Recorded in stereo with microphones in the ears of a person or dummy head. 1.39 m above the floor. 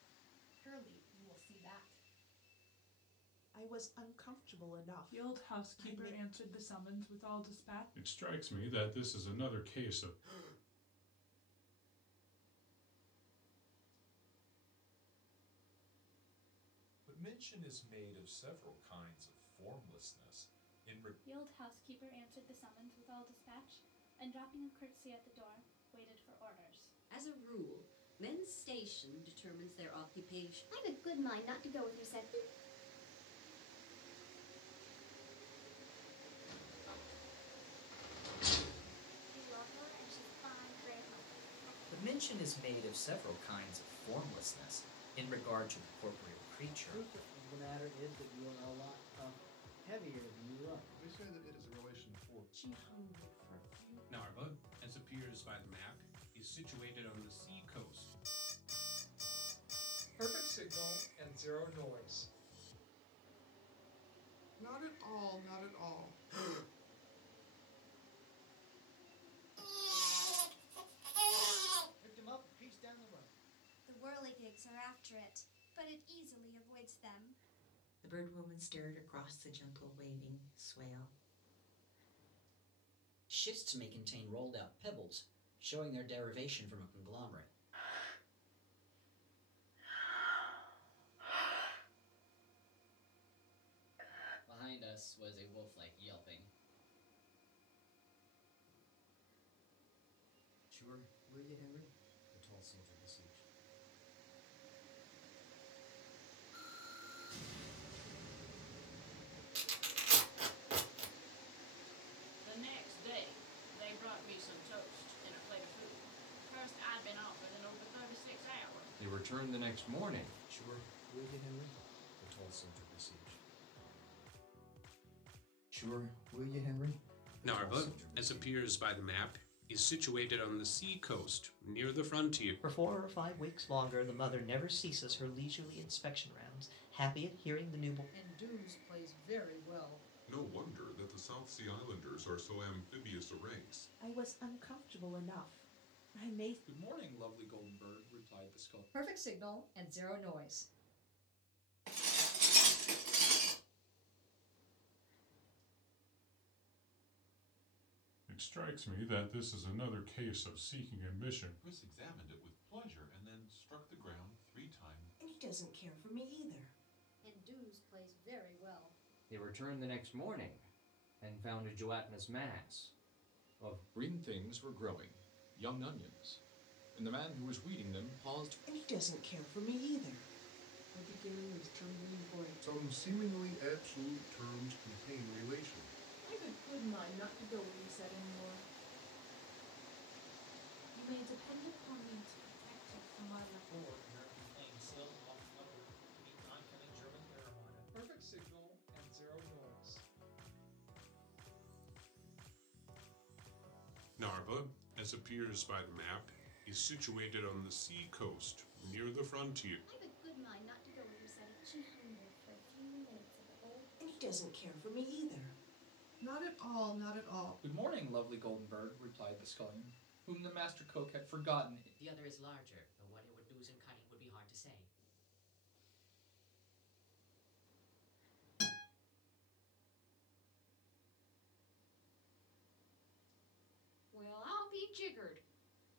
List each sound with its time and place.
0.6 s a woman speaking: 15° left (ahead or behind), 1.5 m
3.5 s a woman speaking: 20° left (ahead or behind), 0.6 m
5.1 s a woman speaking: 65° left (ahead or behind), 0.5 m
8.0 s a man speaking: 30° left (ahead or behind), 0.7 m
10.2 s a gasp: 25° right (ahead or behind), 0.9 m
17.1 s a man speaking: 25° right (ahead or behind), 0.9 m
21.2 s a woman speaking: 5° right (ahead or behind), 0.7 m
27.1 s a woman speaking: 55° left (ahead or behind), 0.6 m
30.7 s a woman speaking: 70° left (ahead or behind), 0.6 m
32.3 s a cowbell: 35° right (ahead or behind), 1.4 m
36.5 s a rattle: 25° left (ahead or behind), 0.9 m
39.3 s a woman speaking: 60° right (ahead or behind), 1.0 m
41.9 s a man speaking: 45° left (ahead or behind), 0.6 m
46.8 s a man speaking: 10° right (ahead or behind), 0.6 m
50.9 s a man speaking: 60° left (ahead or behind), 1.2 m
52.5 s a woman speaking: 75° left (ahead or behind), 0.6 m
54.1 s a man speaking: 15° right (ahead or behind), 1.1 m
58.2 s an alarm clock: 45° left (ahead or behind), 1.2 m
60.2 s a woman speaking: 10° left (ahead or behind), 1.2 m
64.6 s a woman speaking: 85° left, 0.7 m
66.3 s a gasp: 85° left, 0.8 m
69.6 s a baby crying: 50° right (ahead or behind), 0.8 m
72.0 s a man speaking: 35° left (ahead or behind), 0.8 m
73.9 s a woman speaking: 70° left (ahead or behind), 0.8 m
78.0 s a woman speaking: 55° left (ahead or behind), 1.0 m
83.3 s a man speaking: 30° right (ahead or behind), 0.9 m
87.7 s breathing: 40° right (ahead or behind), 1.3 m
94.5 s a man speaking: 45° left (ahead or behind), 0.7 m
100.7 s a man speaking: 80° left, 1.1 m
106.5 s an explosion: 40° right (ahead or behind), 1.3 m
109.5 s tearing paper: 35° right (ahead or behind), 0.9 m
112.5 s a woman speaking: 40° right (ahead or behind), 0.8 m
119.0 s a man speaking: 25° right (ahead or behind), 0.8 m
120.5 s a man speaking: 35° left (ahead or behind), 0.6 m
125.7 s a man speaking: 15° right (ahead or behind), 1.0 m
127.4 s a man speaking: 65° left (ahead or behind), 0.5 m
132.6 s a man speaking: 25° left (ahead or behind), 0.5 m
138.1 s a woman speaking: 80° left, 0.8 m
140.3 s a man speaking: 65° left (ahead or behind), 1.0 m
144.0 s a woman speaking: 5° left (ahead or behind), 0.6 m
146.7 s a man speaking: 40° left (ahead or behind), 0.6 m
148.9 s a woman speaking: 20° right (ahead or behind), 0.7 m
151.9 s dishes clattering: 55° right (ahead or behind), 1.0 m
158.3 s a man speaking: 20° right (ahead or behind), 0.9 m
161.6 s a man speaking: 25° left (ahead or behind), 1.4 m
165.2 s a woman speaking: 10° left (ahead or behind), 1.5 m
167.2 s a woman speaking: 20° right (ahead or behind), 0.9 m
169.3 s a man speaking: 15° right (ahead or behind), 0.6 m
173.9 s a man speaking: 25° right (ahead or behind), 0.6 m
178.7 s a woman speaking: 25° left (ahead or behind), 0.7 m
180.9 s a woman speaking: 20° right (ahead or behind), 0.8 m
182.6 s a man speaking: 60° right (ahead or behind), 0.7 m
186.2 s a woman speaking: centre (ahead or behind), 1.0 m
190.9 s a woman speaking: 80° left, 0.8 m
193.7 s a man speaking: 15° left (ahead or behind), 1.4 m
197.9 s a woman speaking: 55° right (ahead or behind), 0.8 m
204.2 s a man speaking: 85° right, 0.6 m
209.9 s a woman speaking: 60° left (ahead or behind), 0.8 m
211.6 s a woman speaking: 30° right (ahead or behind), 1.0 m
214.0 s a woman speaking: 20° left (ahead or behind), 1.2 m
216.2 s a woman speaking: 85° left, 1.3 m
217.6 s a man speaking: 40° right (ahead or behind), 0.8 m
222.0 s a man speaking: 60° left (ahead or behind), 1.2 m
228.6 s a guitar: 35° left (ahead or behind), 1.2 m
234.1 s a woman speaking: 60° left (ahead or behind), 1.1 m